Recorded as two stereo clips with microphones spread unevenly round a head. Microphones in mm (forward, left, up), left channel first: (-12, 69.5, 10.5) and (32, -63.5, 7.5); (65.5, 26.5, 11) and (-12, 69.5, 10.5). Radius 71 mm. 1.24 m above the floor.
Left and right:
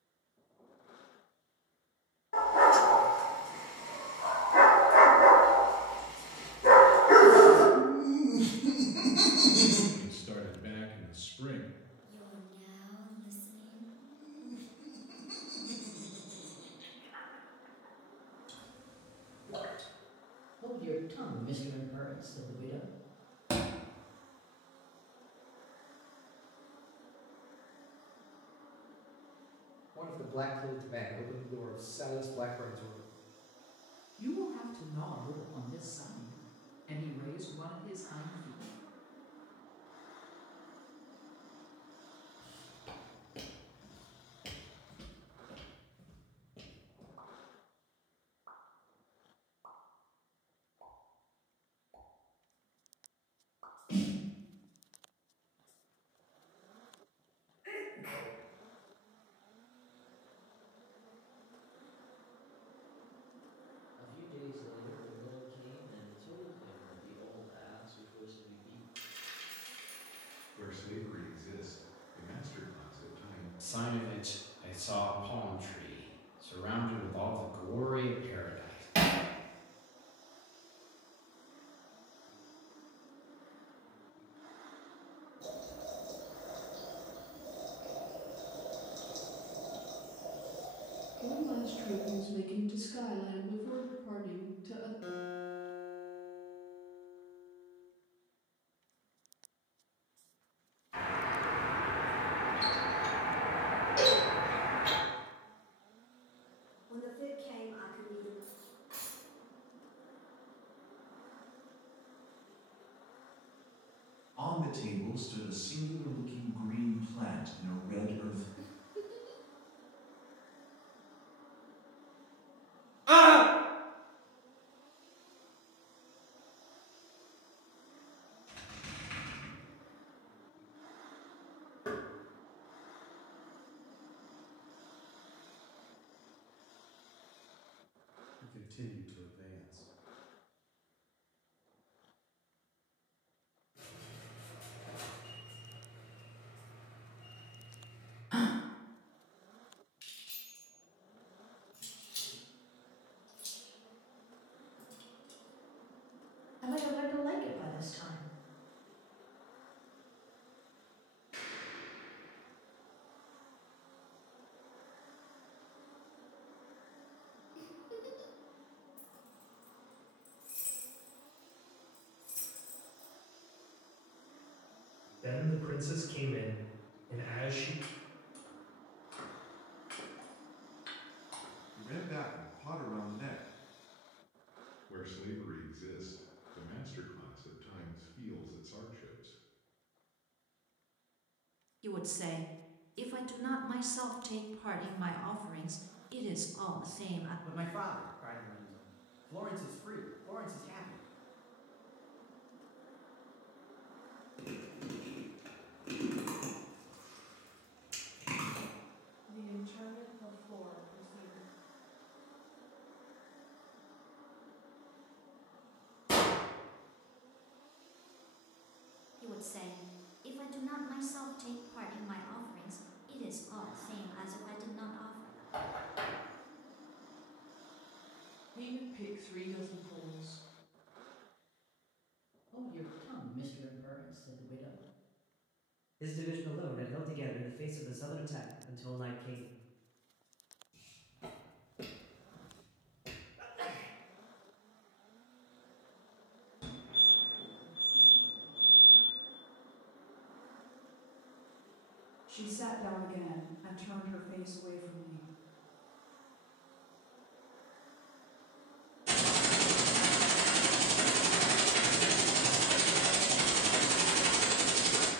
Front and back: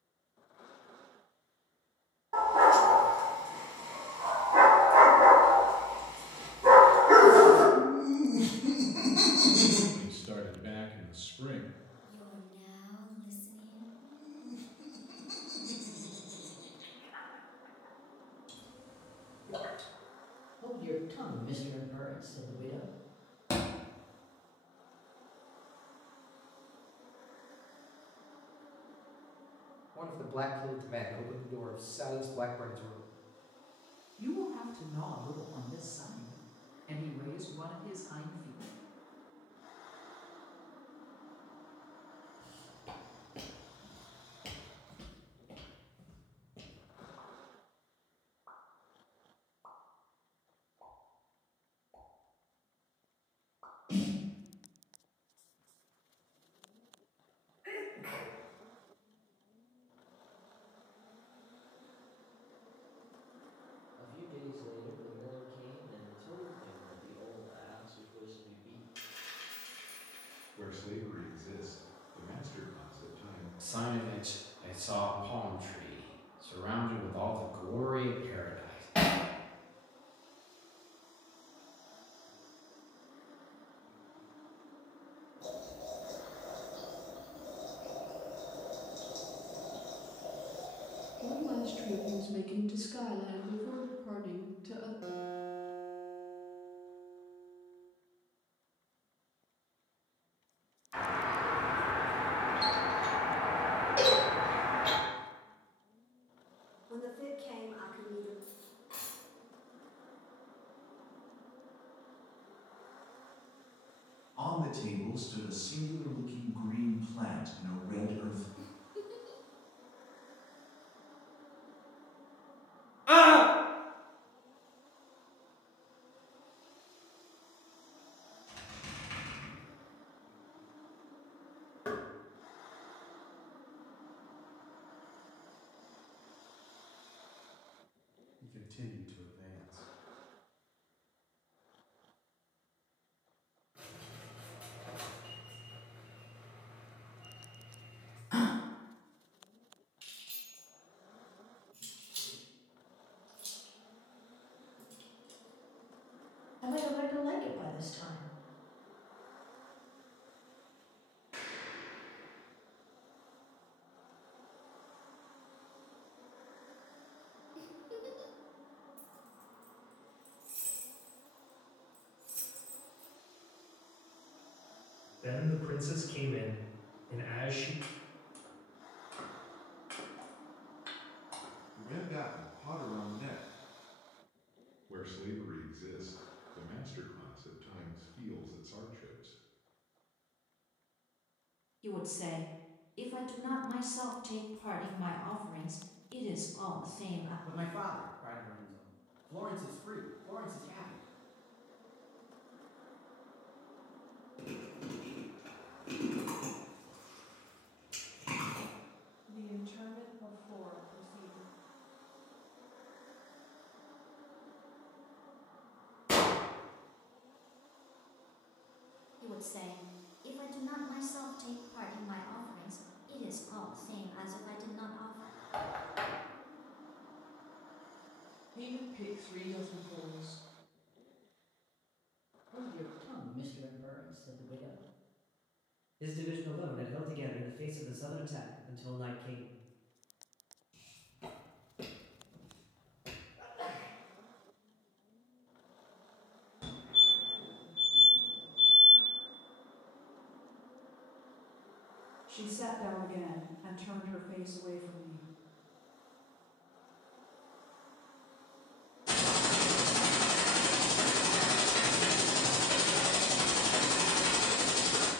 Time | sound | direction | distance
2.3 | a dog barking | 115° left | 1.4 m
7.7 | laughter | 90° left | 1.7 m
9.9 | a man speaking | 145° left | 0.7 m
12.1 | a woman speaking | 20° right | 0.8 m
13.9 | laughter | 30° left | 0.9 m
18.5 | a pop | 5° right | 1.7 m
20.6 | a man speaking | 30° right | 1.7 m
23.5 | a thud | 15° right | 0.8 m
29.9 | a man speaking | 40° left | 1.2 m
34.2 | a woman speaking | 90° left | 1.5 m
38.6 | a snare drum | 35° left | 1.5 m
42.4 | footsteps | 165° right | 1.4 m
47.2 | a pop | 115° right | 0.6 m
53.9 | a snare drum | 105° left | 1.3 m
57.6 | a sneeze | 75° left | 1.7 m
64.0 | a man speaking | 115° left | 0.9 m
69.0 | a dropped coin | 55° right | 0.7 m
70.6 | a man speaking | 90° left | 1.4 m
73.6 | a man speaking | 155° left | 0.9 m
79.0 | hammering | 110° right | 0.5 m
85.4 | boiling | 55° right | 1.1 m
91.2 | a woman speaking | 55° left | 1.0 m
95.0 | a guitar | 100° left | 0.5 m
100.9 | a doorbell | 75° left | 2.0 m
104.0 | a cowbell | 80° left | 1.0 m
106.9 | a woman speaking | 60° left | 1.8 m
108.4 | cutlery clinking | 5° right | 1.0 m
114.3 | a man speaking | 25° left | 1.8 m
118.6 | a giggle | 55° left | 1.5 m
123.1 | a scream | 80° right | 0.5 m
128.5 | a squeak | 30° left | 1.5 m
131.8 | knocking | 45° left | 1.3 m
138.4 | a man speaking | 95° left | 1.7 m
143.8 | a squeak | 75° left | 0.7 m
148.3 | a gasp | 25° left | 0.7 m
150.0 | keys jangling | 135° left | 0.9 m
156.6 | a woman speaking | 5° left | 1.6 m
161.3 | an explosion | 90° left | 1.2 m
167.6 | a giggle | 130° left | 0.9 m
169.0 | keys jangling | 150° left | 0.7 m
175.2 | a man speaking | 5° right | 1.8 m
177.8 | chopping | 90° left | 1.2 m
181.8 | a man speaking | 170° right | 1.0 m
184.9 | a man speaking | 140° left | 0.7 m
191.8 | a woman speaking | 70° right | 0.5 m
197.4 | a man speaking | 165° right | 0.9 m
204.4 | chewing | 145° right | 0.7 m
209.3 | a woman speaking | straight ahead | 1.1 m
216.1 | an explosion | 45° left | 1.6 m
219.2 | a woman speaking | 20° left | 0.8 m
225.5 | knocking | 55° left | 0.9 m
228.6 | a woman speaking | 20° left | 0.9 m
232.5 | a man speaking | 125° left | 0.9 m
236.0 | a man speaking | straight behind | 0.8 m
240.7 | footsteps | 45° left | 1.7 m
243.4 | a sneeze | 80° right | 0.5 m
246.6 | a fire alarm | 125° left | 1.2 m
252.3 | a woman speaking | 115° left | 1.0 m
259.1 | typing on a keyboard | 60° right | 0.7 m